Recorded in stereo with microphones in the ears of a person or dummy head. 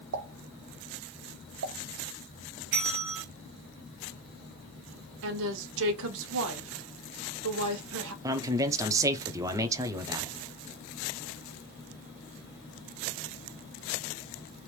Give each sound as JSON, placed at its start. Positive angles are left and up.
{"t": 0.1, "sound": "a pop", "side_deg": -65, "distance_m": 0.6}
{"t": 2.7, "sound": "a bell", "side_deg": -40, "distance_m": 1.5}
{"t": 5.2, "sound": "a woman speaking", "side_deg": -70, "distance_m": 1.0}
{"t": 8.2, "sound": "a man speaking", "side_deg": -20, "distance_m": 0.6}